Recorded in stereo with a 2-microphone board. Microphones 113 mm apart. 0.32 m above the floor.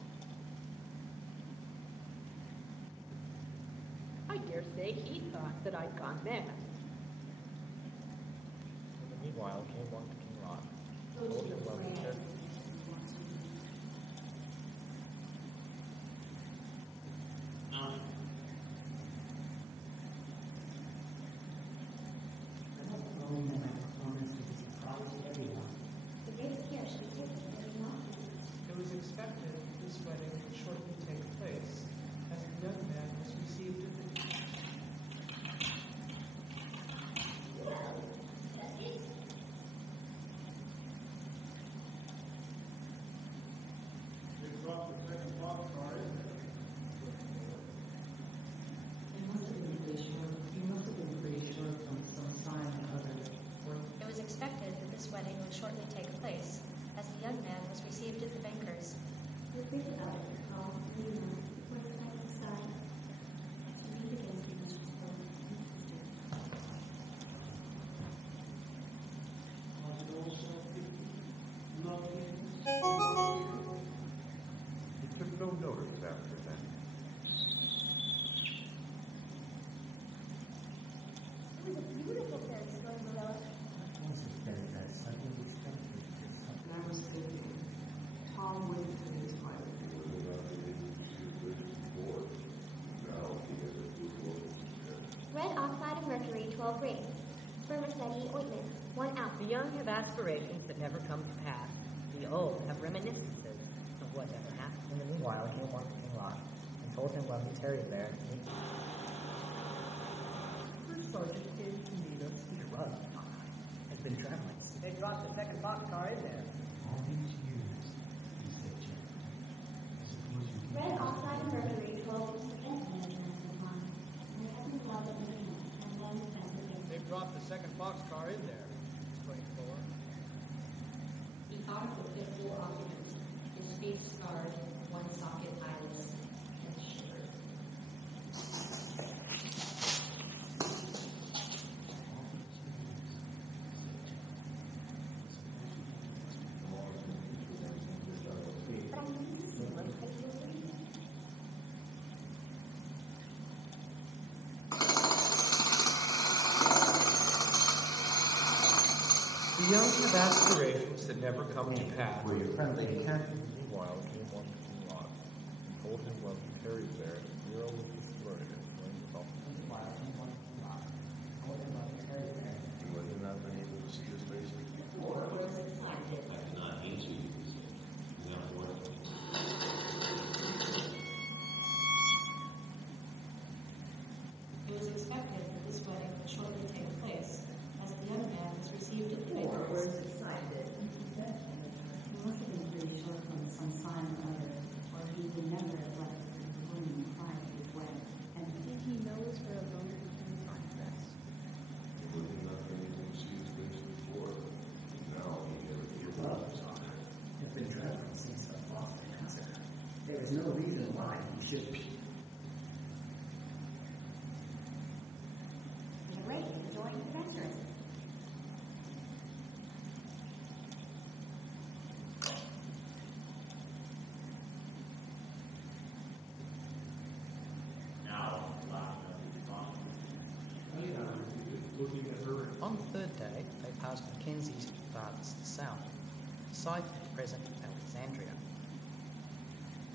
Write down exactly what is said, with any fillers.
I dare say he thought that I'd gone mad. In the meanwhile, King walked to King Lot, told him what he said. Um, I don't know that my performance would surprise everyone. The guest here should take it very often. It was expected this wedding would shortly take place, as the young man was received in the Well, that's it. It's off the second boxcar, isn't it? It must have been pretty short. You must have been pretty short from some sign or other. It was expected that this wedding would shortly take place, as the young man was received at the banker's. You think about it, Carl. You know, what if I decide to meet again too much before? Was it also lovely? He took no notice after that. It was a beautiful fairy story, Marilla. What was it that I suddenly expected this something? I was thinking, Tom waited for his wife. Red oxide of mercury, twelve grains. Spermaceti ointment, one ounce. The young have aspirations that never come to pass. The old have reminiscences of what never happened. In the meanwhile, King walked to King Lot and told him while he tarried there. First sergeant came to meet us. Peter Rudd has been traveling. They dropped the second boxcar in there. All these years, he said gently. I suppose you can. Red oxide of mercury, twelve They dropped the second boxcar in there, explained Fuller. He thought of the pistol occupant, his face scarred, one socket eyeless, and shivered. The young have aspirations that never come to pass. Were you friendly? Meanwhile, King walked to King Lot and told him while he tarried there, Nero was destroyed and slain with all. Meanwhile, King walked to King Lot and told him while he tarried there. He wasn't not been able to see his face. Or was excited. I cannot answer you. You have to work. It was expected that this wedding would shortly take place, as the young man was received at the banker's. Or was excited. He must have been pretty short from some sign or other, or he would never have left the room and cried his way. And did he know it was for a moment between progress? He would not have been able to see his face before, and now he had a few problems on it. Had been traveling since the Boston concert. There was no reason why he should be. He had already enjoying the restaurant. On the third day, they passed Mackenzie's farthest south, site at present Alexandria.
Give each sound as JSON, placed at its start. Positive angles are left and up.
{"t": 4.3, "sound": "a woman speaking", "side_deg": -15, "distance_m": 0.9}
{"t": 9.0, "sound": "a man speaking", "side_deg": 5, "distance_m": 0.9}
{"t": 11.1, "sound": "a woman speaking", "side_deg": -30, "distance_m": 4.0}
{"t": 17.7, "sound": "a man speaking", "side_deg": -55, "distance_m": 3.0}
{"t": 22.8, "sound": "a man speaking", "side_deg": 30, "distance_m": 5.0}
{"t": 26.3, "sound": "a woman speaking", "side_deg": 70, "distance_m": 6.0}
{"t": 28.7, "sound": "a woman speaking", "side_deg": 0, "distance_m": 1.5}
{"t": 34.1, "sound": "typing on a keyboard", "side_deg": -55, "distance_m": 4.5}
{"t": 37.5, "sound": "a woman speaking", "side_deg": -65, "distance_m": 4.0}
{"t": 44.4, "sound": "a man speaking", "side_deg": -20, "distance_m": 4.0}
{"t": 49.1, "sound": "a woman speaking", "side_deg": -60, "distance_m": 3.0}
{"t": 50.5, "sound": "a woman speaking", "side_deg": 10, "distance_m": 4.5}
{"t": 54.0, "sound": "a woman speaking", "side_deg": 5, "distance_m": 1.7}
{"t": 59.5, "sound": "a woman speaking", "side_deg": 65, "distance_m": 3.5}
{"t": 66.3, "sound": "footsteps", "side_deg": -35, "distance_m": 2.5}
{"t": 69.8, "sound": "a woman speaking", "side_deg": 10, "distance_m": 3.5}
{"t": 72.7, "sound": "a ringtone", "side_deg": 20, "distance_m": 0.7}
{"t": 75.0, "sound": "a man speaking", "side_deg": 15, "distance_m": 1.3}
{"t": 77.2, "sound": "a scream", "side_deg": 15, "distance_m": 4.0}
{"t": 81.6, "sound": "a woman speaking", "side_deg": 25, "distance_m": 1.6}
{"t": 83.7, "sound": "a man speaking", "side_deg": -25, "distance_m": 1.5}
{"t": 86.6, "sound": "a woman speaking", "side_deg": 40, "distance_m": 2.5}
{"t": 89.8, "sound": "a man speaking", "side_deg": 15, "distance_m": 5.5}
{"t": 95.3, "sound": "a woman speaking", "side_deg": -10, "distance_m": 0.9}
{"t": 99.4, "sound": "a man speaking", "side_deg": 15, "distance_m": 0.9}
{"t": 104.9, "sound": "a man speaking", "side_deg": -25, "distance_m": 1.0}
{"t": 108.5, "sound": "crushing", "side_deg": 75, "distance_m": 2.0}
{"t": 110.8, "sound": "a woman speaking", "side_deg": 20, "distance_m": 1.2}
{"t": 112.5, "sound": "a man speaking", "side_deg": -20, "distance_m": 1.3}
{"t": 114.8, "sound": "a man speaking", "side_deg": 20, "distance_m": 1.5}
{"t": 116.8, "sound": "a man speaking", "side_deg": -10, "distance_m": 1.9}
{"t": 120.7, "sound": "a woman speaking", "side_deg": -20, "distance_m": 6.5}
{"t": 122.3, "sound": "a woman speaking", "side_deg": -70, "distance_m": 4.0}
{"t": 126.9, "sound": "a man speaking", "side_deg": -5, "distance_m": 0.8}
{"t": 131.5, "sound": "a woman speaking", "side_deg": 55, "distance_m": 4.0}
{"t": 138.3, "sound": "running footsteps", "side_deg": 40, "distance_m": 3.0}
{"t": 142.0, "sound": "a man speaking", "side_deg": 50, "distance_m": 1.7}
{"t": 146.6, "sound": "a man speaking", "side_deg": 45, "distance_m": 5.0}
{"t": 148.9, "sound": "a woman speaking", "side_deg": -20, "distance_m": 1.6}
{"t": 154.7, "sound": "hammering", "side_deg": 35, "distance_m": 0.6}
{"t": 159.6, "sound": "a man speaking", "side_deg": -5, "distance_m": 1.1}
{"t": 161.7, "sound": "a man speaking", "side_deg": 40, "distance_m": 2.5}
{"t": 163.3, "sound": "a man speaking", "side_deg": -20, "distance_m": 0.9}
{"t": 169.3, "sound": "a man speaking", "side_deg": 35, "distance_m": 2.5}
{"t": 172.8, "sound": "a man speaking", "side_deg": -5, "distance_m": 1.7}
{"t": 174.8, "sound": "a woman speaking", "side_deg": -75, "distance_m": 3.0}
{"t": 176.3, "sound": "a man speaking", "side_deg": -60, "distance_m": 3.5}
{"t": 179.0, "sound": "a blender", "side_deg": 55, "distance_m": 2.0}
{"t": 180.9, "sound": "a violin", "side_deg": 5, "distance_m": 7.0}
{"t": 184.7, "sound": "a woman speaking", "side_deg": -65, "distance_m": 2.5}
{"t": 189.1, "sound": "a woman speaking", "side_deg": -30, "distance_m": 4.0}
{"t": 190.8, "sound": "a woman speaking", "side_deg": 35, "distance_m": 5.5}
{"t": 192.1, "sound": "a woman speaking", "side_deg": 20, "distance_m": 2.0}
{"t": 198.6, "sound": "a woman speaking", "side_deg": -5, "distance_m": 1.3}
{"t": 202.0, "sound": "a man speaking", "side_deg": 60, "distance_m": 2.5}
{"t": 205.9, "sound": "a man speaking", "side_deg": -25, "distance_m": 4.0}
{"t": 211.7, "sound": "whispering", "side_deg": 0, "distance_m": 1.2}
{"t": 216.1, "sound": "a woman speaking", "side_deg": -20, "distance_m": 2.0}
{"t": 222.2, "sound": "a camera shutter", "side_deg": 30, "distance_m": 2.0}
{"t": 228.0, "sound": "a man speaking", "side_deg": 10, "distance_m": 4.5}
{"t": 230.7, "sound": "a man speaking", "side_deg": 65, "distance_m": 5.0}
{"t": 232.6, "sound": "a man speaking", "side_deg": 0, "distance_m": 0.9}